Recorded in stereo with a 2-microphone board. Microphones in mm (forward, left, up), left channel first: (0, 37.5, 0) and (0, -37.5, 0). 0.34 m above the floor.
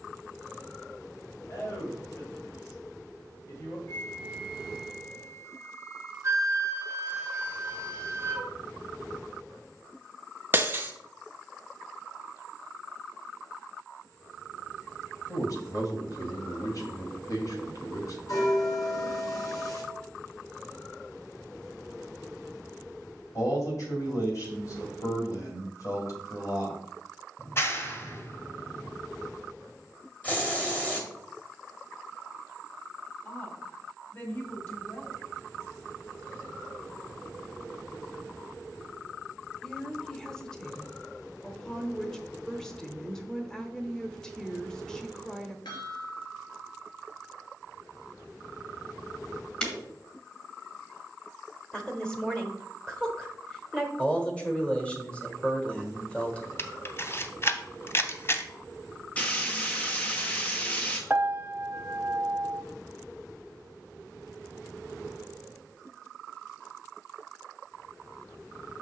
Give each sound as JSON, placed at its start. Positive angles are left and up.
{"t": 1.5, "sound": "a man speaking", "side_deg": 50, "distance_m": 1.6}
{"t": 3.9, "sound": "a flute", "side_deg": 40, "distance_m": 2.5}
{"t": 6.2, "sound": "a flute", "side_deg": -35, "distance_m": 0.9}
{"t": 10.5, "sound": "breaking glass", "side_deg": -30, "distance_m": 0.8}
{"t": 15.3, "sound": "a man speaking", "side_deg": 50, "distance_m": 1.7}
{"t": 18.3, "sound": "a bell", "side_deg": 55, "distance_m": 2.5}
{"t": 23.4, "sound": "a man speaking", "side_deg": 50, "distance_m": 2.0}
{"t": 27.4, "sound": "a clap", "side_deg": 35, "distance_m": 1.1}
{"t": 30.2, "sound": "a hiss", "side_deg": 20, "distance_m": 1.6}
{"t": 33.2, "sound": "a woman speaking", "side_deg": 25, "distance_m": 2.5}
{"t": 39.6, "sound": "a woman speaking", "side_deg": 10, "distance_m": 0.8}
{"t": 45.6, "sound": "a chime", "side_deg": 85, "distance_m": 2.5}
{"t": 49.6, "sound": "breaking glass", "side_deg": 15, "distance_m": 2.0}
{"t": 51.7, "sound": "a woman speaking", "side_deg": 10, "distance_m": 0.9}
{"t": 54.0, "sound": "a man speaking", "side_deg": 15, "distance_m": 1.3}
{"t": 56.6, "sound": "a camera shutter", "side_deg": 35, "distance_m": 0.7}
{"t": 59.2, "sound": "frying", "side_deg": 20, "distance_m": 1.2}
{"t": 61.1, "sound": "a piano", "side_deg": -25, "distance_m": 0.6}